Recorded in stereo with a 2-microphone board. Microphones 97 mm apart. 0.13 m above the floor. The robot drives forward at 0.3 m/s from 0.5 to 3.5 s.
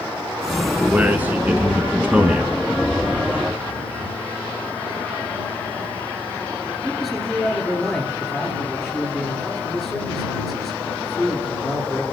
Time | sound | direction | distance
0.9 | a man speaking | 20° right (ahead or behind) | 1.0 m
6.8 | a man speaking | 5° left (ahead or behind) | 2 m